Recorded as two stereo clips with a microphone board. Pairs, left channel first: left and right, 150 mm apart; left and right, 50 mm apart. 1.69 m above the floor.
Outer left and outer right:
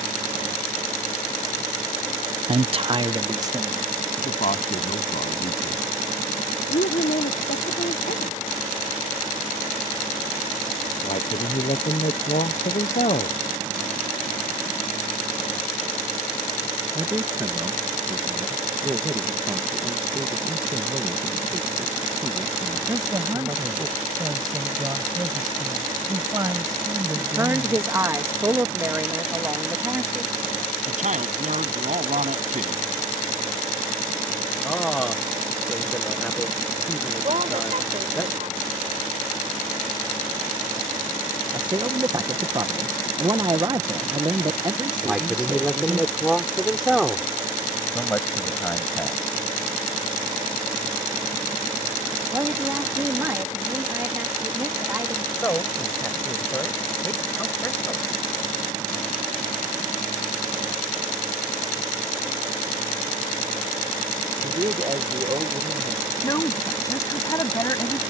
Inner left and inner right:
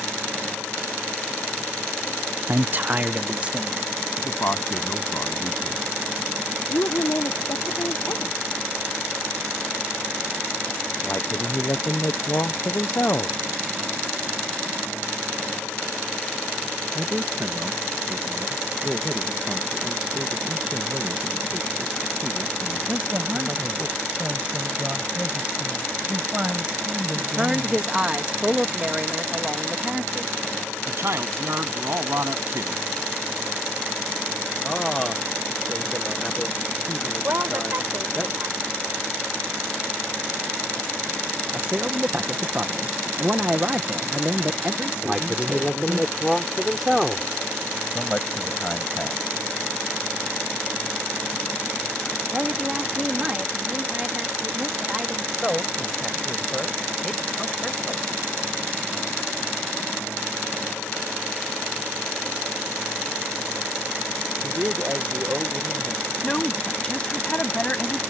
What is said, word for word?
I'm tired of these things. The boss did no fraud, you too. You remain acceptable as well. Why couldn't he let them make laws for themselves? I think so, though. We're heading to confidence for the Eastern Running Just the hunter says that Josh Hickerson, he finds turned his eyes full of merriment along the passage. The child's nerves were all wrought up too. Ah, exclaimed General Apple, heaving a well, sigh. That... I sailed in the packet to Providence, and when I arrived there, I learned that every city... Why couldn't he let them make laws for themselves? So much for the time past. Well, if you ask me my opinion, I'd have to admit that I didn't... So, you would have to infer, it's Count Ursula. He did as the old woman had... No, Duchess has had a better education.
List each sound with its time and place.
2.5 s a man speaking: 40° right (ahead or behind); by 3.9 s 20° right (ahead or behind)
4.2 s a man speaking: 55° left (ahead or behind)
6.7 s a woman speaking: 80° left
11.0 s a man speaking: 55° left (ahead or behind)
16.9 s a man speaking: 25° right (ahead or behind)
22.9 s a man speaking: 25° right (ahead or behind)
27.2 s a woman speaking: 20° right (ahead or behind)
30.9 s a man speaking: 55° right (ahead or behind)
34.6 s a man speaking: 5° left (ahead or behind)
37.2 s a woman speaking: 50° right (ahead or behind)
41.5 s a man speaking: 30° right (ahead or behind)
45.0 s a man speaking: 5° right (ahead or behind)
47.9 s a man speaking: 10° left (ahead or behind)
52.3 s a woman speaking: 15° right (ahead or behind)
55.4 s a man speaking: 15° left (ahead or behind)
64.4 s a man speaking: 30° right (ahead or behind)
66.2 s a woman speaking: 25° left (ahead or behind)